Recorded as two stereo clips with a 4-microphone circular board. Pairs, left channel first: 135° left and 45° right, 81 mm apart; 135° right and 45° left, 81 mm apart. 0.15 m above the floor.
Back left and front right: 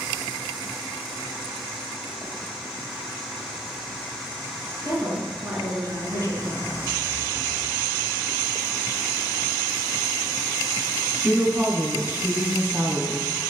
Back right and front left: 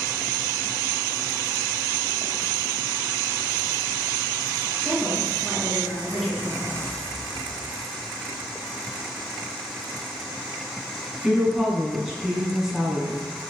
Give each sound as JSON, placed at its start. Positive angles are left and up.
{"t": 4.8, "sound": "a woman speaking", "azimuth_deg": -45, "distance_m": 1.8}
{"t": 11.2, "sound": "a woman speaking", "azimuth_deg": -25, "distance_m": 1.3}